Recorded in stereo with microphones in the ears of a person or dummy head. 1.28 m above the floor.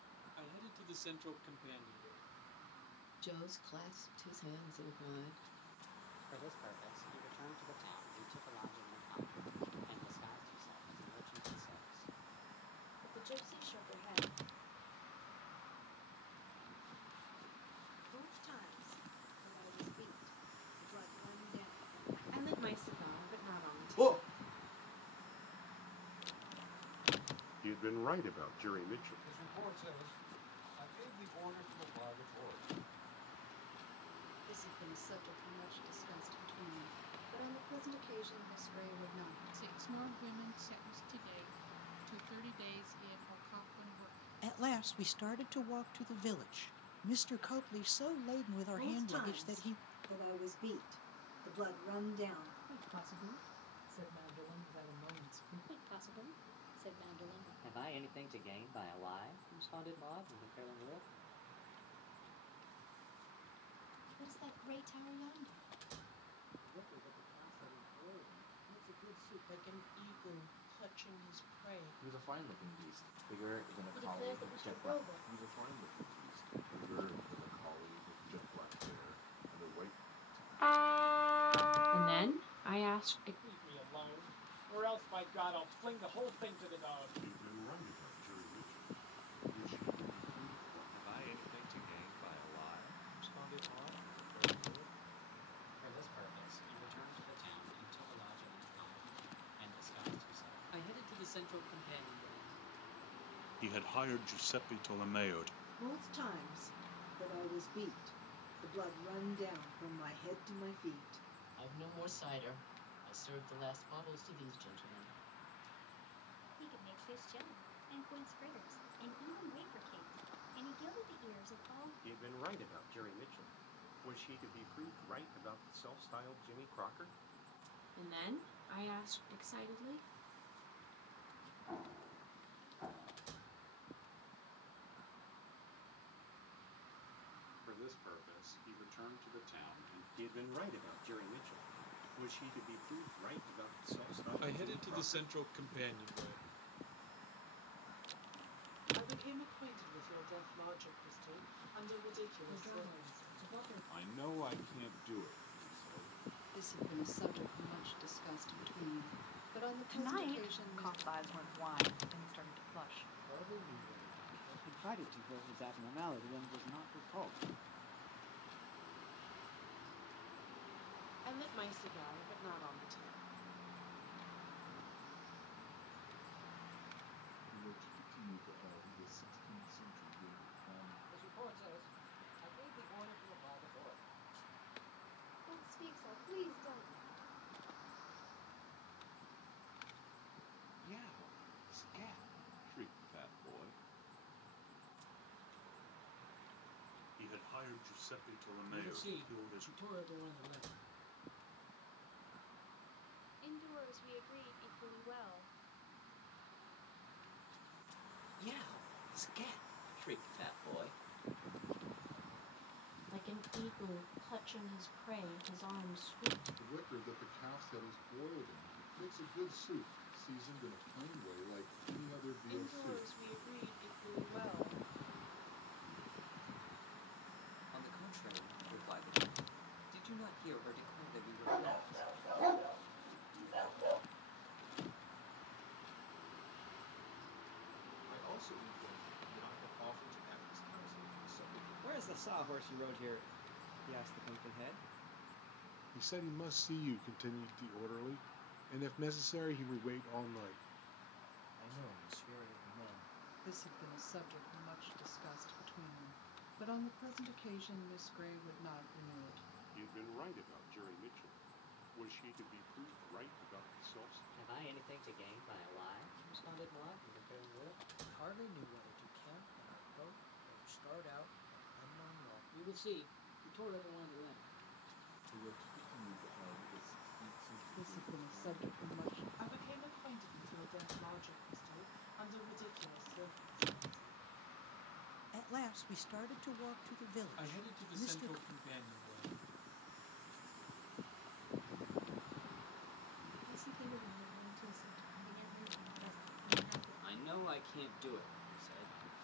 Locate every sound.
0.4 s a man speaking: 85° right, 1.5 m; by 2.3 s 50° left (ahead or behind), 1.7 m
3.2 s a woman speaking: 65° left (ahead or behind), 0.9 m
6.3 s a man speaking: 20° left (ahead or behind), 0.7 m
13.0 s a woman speaking: 50° left (ahead or behind), 1.9 m
18.1 s a woman speaking: 80° left, 2 m
22.3 s a woman speaking: 50° right (ahead or behind), 0.7 m
24.0 s a shout: 5° left (ahead or behind), 0.7 m
27.6 s a man speaking: 20° left (ahead or behind), 0.5 m
29.2 s a man speaking: 80° left, 2.5 m
34.5 s a woman speaking: 55° right (ahead or behind), 0.9 m
39.5 s a woman speaking: 75° right (ahead or behind), 0.5 m
44.4 s a man speaking: 70° left (ahead or behind), 0.5 m
48.8 s a woman speaking: 85° right, 1.4 m
52.7 s a woman speaking: 50° right (ahead or behind), 1.0 m
55.7 s a woman speaking: 35° right (ahead or behind), 0.6 m
57.6 s a man speaking: 15° left (ahead or behind), 0.7 m
64.2 s a woman speaking: 70° left (ahead or behind), 1.5 m
66.6 s a man speaking: 30° right (ahead or behind), 1.0 m
69.5 s a woman speaking: 55° left (ahead or behind), 2.5 m
72.0 s a man speaking: 20° right (ahead or behind), 0.7 m
73.9 s a woman speaking: 15° left (ahead or behind), 1.1 m
75.3 s a man speaking: 30° right (ahead or behind), 1.2 m
80.6 s a trumpet: 10° left (ahead or behind), 0.8 m
81.9 s a woman speaking: centre (ahead or behind), 0.9 m
83.4 s a man speaking: 30° right (ahead or behind), 1.7 m
87.2 s a man speaking: 80° left, 2.5 m
90.9 s a man speaking: 60° left (ahead or behind), 0.9 m
95.8 s a man speaking: 40° left (ahead or behind), 2.5 m
100.7 s a man speaking: 70° left (ahead or behind), 1.1 m
103.6 s a man speaking: 60° left (ahead or behind), 0.5 m
105.8 s a woman speaking: 10° right (ahead or behind), 0.6 m
111.6 s a woman speaking: 80° left, 2.5 m
116.6 s a woman speaking: 70° left (ahead or behind), 1.4 m
122.0 s a man speaking: 15° left (ahead or behind), 1.0 m
128.0 s a woman speaking: 70° right (ahead or behind), 1.1 m
131.7 s an explosion: 5° right (ahead or behind), 0.6 m
137.7 s a man speaking: 70° right (ahead or behind), 1.3 m
140.2 s a man speaking: 65° right (ahead or behind), 1.2 m
144.4 s a man speaking: 60° right (ahead or behind), 0.8 m
149.0 s a woman speaking: 70° right (ahead or behind), 1.5 m
152.5 s a woman speaking: 50° right (ahead or behind), 0.9 m
153.9 s a man speaking: 15° left (ahead or behind), 0.5 m
156.5 s a woman speaking: 45° left (ahead or behind), 1.5 m
159.9 s a woman speaking: 10° left (ahead or behind), 0.8 m
163.2 s a man speaking: 40° right (ahead or behind), 0.6 m
164.7 s a man speaking: 10° right (ahead or behind), 0.5 m
171.2 s a woman speaking: 25° left (ahead or behind), 0.9 m
177.5 s a man speaking: 85° left, 1.2 m
181.1 s a man speaking: 25° left (ahead or behind), 1.0 m
185.5 s a woman speaking: 55° left (ahead or behind), 1.9 m
190.8 s a man speaking: 15° left (ahead or behind), 0.7 m
197.2 s a man speaking: 65° right (ahead or behind), 1.1 m
198.7 s a man speaking: 70° right (ahead or behind), 1.6 m
203.4 s a woman speaking: 85° left, 0.8 m
208.4 s a man speaking: 55° left (ahead or behind), 1.7 m
213.1 s a woman speaking: centre (ahead or behind), 1.0 m
216.6 s a man speaking: 70° left (ahead or behind), 2.5 m
222.5 s a woman speaking: 75° left (ahead or behind), 2 m
227.7 s a man speaking: 85° left, 1.6 m
231.5 s a dog barking: 40° right (ahead or behind), 0.9 m
238.1 s a man speaking: 75° left (ahead or behind), 1.8 m
241.8 s a man speaking: 25° right (ahead or behind), 0.5 m
245.9 s a man speaking: 15° left (ahead or behind), 0.5 m
251.6 s a man speaking: 15° right (ahead or behind), 2.0 m
253.4 s a woman speaking: 85° left, 1.1 m
259.8 s a man speaking: 15° left (ahead or behind), 0.7 m
264.4 s a man speaking: 40° left (ahead or behind), 1.4 m
268.1 s a man speaking: 60° left (ahead or behind), 0.8 m
272.5 s a man speaking: 80° left, 1.8 m
275.3 s a man speaking: centre (ahead or behind), 0.9 m
277.8 s a woman speaking: 40° left (ahead or behind), 0.7 m
279.4 s a woman speaking: 85° left, 1.9 m
285.3 s a man speaking: 70° left (ahead or behind), 0.5 m
287.4 s a man speaking: 45° left (ahead or behind), 2.5 m
293.4 s a woman speaking: 55° right (ahead or behind), 0.8 m
297.0 s a man speaking: 85° left, 1.4 m